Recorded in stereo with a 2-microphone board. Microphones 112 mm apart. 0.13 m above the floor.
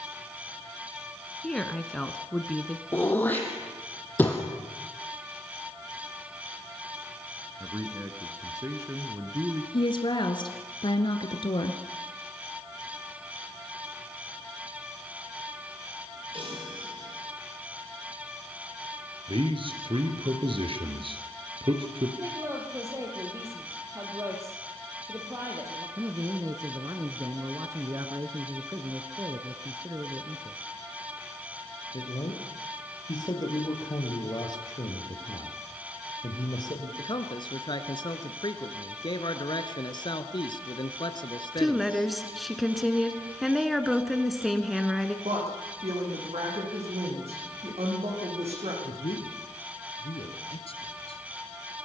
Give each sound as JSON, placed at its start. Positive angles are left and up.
{"t": 1.4, "sound": "a woman speaking", "side_deg": 5, "distance_m": 1.3}
{"t": 2.9, "sound": "throat clearing", "side_deg": 15, "distance_m": 3.5}
{"t": 7.6, "sound": "a man speaking", "side_deg": -25, "distance_m": 1.7}
{"t": 9.7, "sound": "a woman speaking", "side_deg": 45, "distance_m": 1.8}
{"t": 16.3, "sound": "a chime", "side_deg": -50, "distance_m": 3.0}
{"t": 19.3, "sound": "a man speaking", "side_deg": -50, "distance_m": 2.5}
{"t": 22.2, "sound": "a woman speaking", "side_deg": -25, "distance_m": 4.0}
{"t": 26.0, "sound": "a man speaking", "side_deg": -30, "distance_m": 1.2}
{"t": 31.9, "sound": "a man speaking", "side_deg": 40, "distance_m": 3.5}
{"t": 37.0, "sound": "a man speaking", "side_deg": 45, "distance_m": 1.6}
{"t": 41.6, "sound": "a woman speaking", "side_deg": 0, "distance_m": 1.6}
{"t": 45.2, "sound": "a woman speaking", "side_deg": -65, "distance_m": 8.5}
{"t": 48.8, "sound": "a man speaking", "side_deg": 60, "distance_m": 3.0}